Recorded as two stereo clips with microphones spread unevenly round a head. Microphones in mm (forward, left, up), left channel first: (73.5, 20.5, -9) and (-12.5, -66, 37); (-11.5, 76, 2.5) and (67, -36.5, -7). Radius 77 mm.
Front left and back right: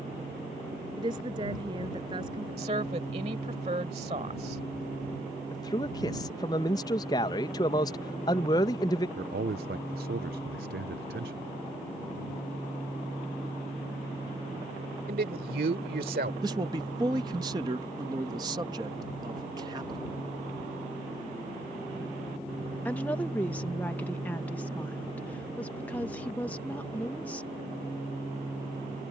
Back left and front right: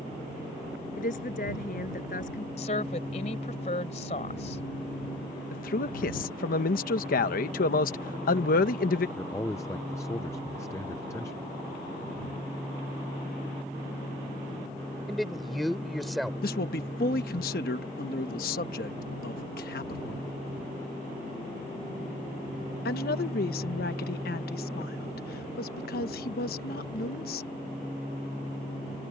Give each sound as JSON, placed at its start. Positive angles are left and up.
{"t": 1.0, "sound": "a woman speaking", "azimuth_deg": 165}
{"t": 2.6, "sound": "a woman speaking", "azimuth_deg": 175}
{"t": 5.5, "sound": "a man speaking", "azimuth_deg": 110}
{"t": 9.2, "sound": "a man speaking", "azimuth_deg": -160}
{"t": 15.1, "sound": "a man speaking", "azimuth_deg": -145}
{"t": 16.4, "sound": "a man speaking", "azimuth_deg": 160}
{"t": 22.9, "sound": "a woman speaking", "azimuth_deg": 120}